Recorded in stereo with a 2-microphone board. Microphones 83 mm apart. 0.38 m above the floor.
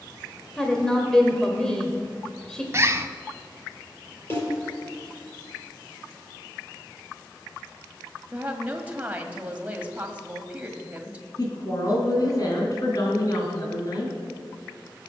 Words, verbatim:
Had it not been for me, she To have no tie till as late as possible appeared to him to He quarreled with his aunt for dining out the other night.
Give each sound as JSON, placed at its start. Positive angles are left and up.
{"t": 0.6, "sound": "a woman speaking", "side_deg": 10, "distance_m": 1.6}
{"t": 2.7, "sound": "a bird", "side_deg": -35, "distance_m": 0.6}
{"t": 4.3, "sound": "a snare drum", "side_deg": 30, "distance_m": 5.0}
{"t": 8.3, "sound": "a woman speaking", "side_deg": -20, "distance_m": 1.8}
{"t": 11.4, "sound": "a woman speaking", "side_deg": 45, "distance_m": 3.0}